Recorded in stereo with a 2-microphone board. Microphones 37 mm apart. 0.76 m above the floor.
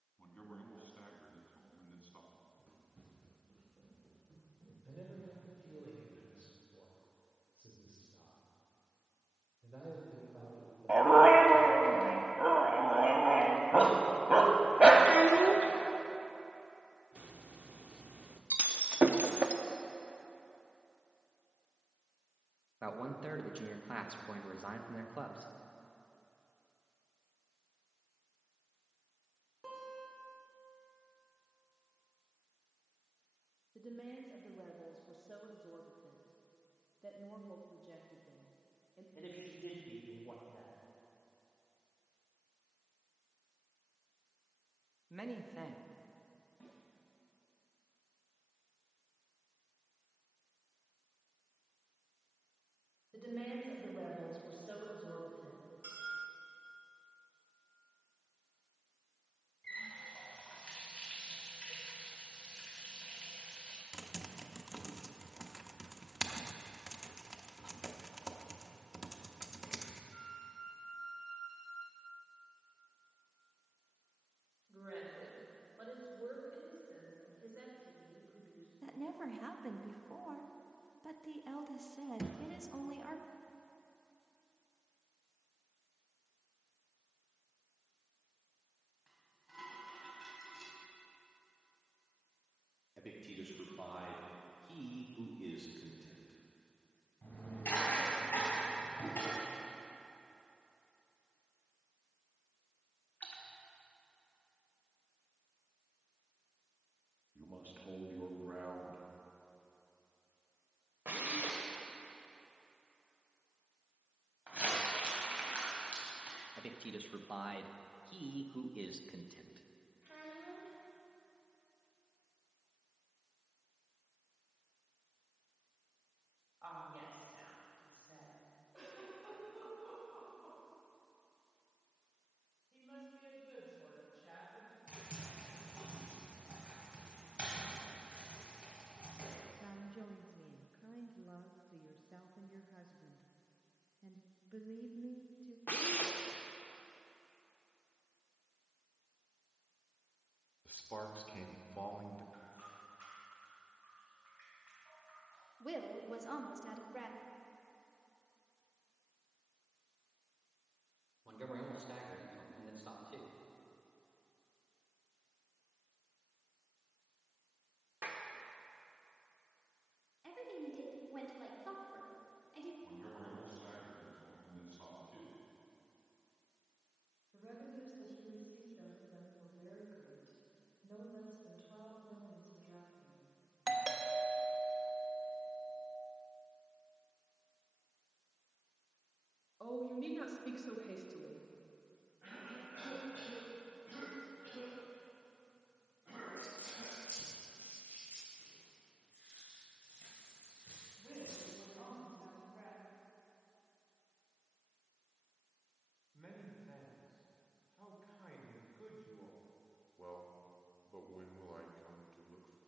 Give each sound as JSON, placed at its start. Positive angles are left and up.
{"t": 0.2, "sound": "a man speaking", "side_deg": 45, "distance_m": 1.4}
{"t": 2.3, "sound": "running footsteps", "side_deg": -35, "distance_m": 2.5}
{"t": 4.8, "sound": "a man speaking", "side_deg": -40, "distance_m": 2.0}
{"t": 10.9, "sound": "a dog barking", "side_deg": -40, "distance_m": 1.1}
{"t": 15.0, "sound": "a child speaking", "side_deg": -65, "distance_m": 1.1}
{"t": 17.1, "sound": "a hiss", "side_deg": -45, "distance_m": 0.5}
{"t": 18.5, "sound": "breaking glass", "side_deg": -55, "distance_m": 0.6}
{"t": 22.8, "sound": "a man speaking", "side_deg": -35, "distance_m": 0.8}
{"t": 29.6, "sound": "a guitar", "side_deg": -30, "distance_m": 2.5}
{"t": 33.8, "sound": "a woman speaking", "side_deg": -20, "distance_m": 0.8}
{"t": 39.1, "sound": "a man speaking", "side_deg": 60, "distance_m": 1.5}
{"t": 45.1, "sound": "a man speaking", "side_deg": 5, "distance_m": 0.8}
{"t": 46.6, "sound": "a snare drum", "side_deg": 30, "distance_m": 3.0}
{"t": 53.1, "sound": "a woman speaking", "side_deg": -35, "distance_m": 3.0}
{"t": 55.8, "sound": "a bell", "side_deg": -80, "distance_m": 2.0}
{"t": 59.6, "sound": "a running tap", "side_deg": 30, "distance_m": 1.8}
{"t": 63.9, "sound": "typing on a keyboard", "side_deg": -15, "distance_m": 0.6}
{"t": 70.1, "sound": "a flute", "side_deg": 10, "distance_m": 2.5}
{"t": 74.7, "sound": "a woman speaking", "side_deg": -75, "distance_m": 3.0}
{"t": 78.8, "sound": "a woman speaking", "side_deg": -5, "distance_m": 0.8}
{"t": 82.2, "sound": "a thud", "side_deg": 5, "distance_m": 1.0}
{"t": 89.1, "sound": "dishes clattering", "side_deg": -15, "distance_m": 3.0}
{"t": 93.0, "sound": "a man speaking", "side_deg": -15, "distance_m": 1.1}
{"t": 97.2, "sound": "dishes clattering", "side_deg": 65, "distance_m": 3.5}
{"t": 103.2, "sound": "a splash", "side_deg": 50, "distance_m": 1.7}
{"t": 107.3, "sound": "a man speaking", "side_deg": -50, "distance_m": 1.3}
{"t": 111.0, "sound": "a drill", "side_deg": -80, "distance_m": 1.5}
{"t": 114.5, "sound": "crumpling", "side_deg": -45, "distance_m": 2.5}
{"t": 116.6, "sound": "a man speaking", "side_deg": -35, "distance_m": 0.7}
{"t": 120.0, "sound": "a child speaking", "side_deg": -55, "distance_m": 4.0}
{"t": 126.6, "sound": "a woman speaking", "side_deg": -75, "distance_m": 3.5}
{"t": 128.7, "sound": "a giggle", "side_deg": 0, "distance_m": 4.5}
{"t": 132.7, "sound": "a woman speaking", "side_deg": -15, "distance_m": 4.5}
{"t": 134.9, "sound": "typing on a keyboard", "side_deg": -40, "distance_m": 4.0}
{"t": 139.6, "sound": "a woman speaking", "side_deg": -35, "distance_m": 0.6}
{"t": 145.7, "sound": "a drill", "side_deg": 50, "distance_m": 1.0}
{"t": 150.7, "sound": "a man speaking", "side_deg": 40, "distance_m": 1.0}
{"t": 152.3, "sound": "a running tap", "side_deg": -65, "distance_m": 4.0}
{"t": 155.6, "sound": "a woman speaking", "side_deg": 0, "distance_m": 1.1}
{"t": 161.2, "sound": "a man speaking", "side_deg": -45, "distance_m": 2.0}
{"t": 168.0, "sound": "a clap", "side_deg": -60, "distance_m": 1.2}
{"t": 170.2, "sound": "a woman speaking", "side_deg": 0, "distance_m": 1.6}
{"t": 172.8, "sound": "a man speaking", "side_deg": -75, "distance_m": 4.5}
{"t": 177.3, "sound": "a woman speaking", "side_deg": -80, "distance_m": 3.5}
{"t": 183.7, "sound": "a doorbell", "side_deg": -25, "distance_m": 1.0}
{"t": 189.6, "sound": "a woman speaking", "side_deg": 15, "distance_m": 1.4}
{"t": 192.2, "sound": "a cough", "side_deg": -70, "distance_m": 4.5}
{"t": 196.4, "sound": "a dropped coin", "side_deg": 55, "distance_m": 4.5}
{"t": 201.0, "sound": "a woman speaking", "side_deg": -70, "distance_m": 4.5}
{"t": 206.1, "sound": "a man speaking", "side_deg": 10, "distance_m": 2.0}
{"t": 210.0, "sound": "a man speaking", "side_deg": 25, "distance_m": 1.0}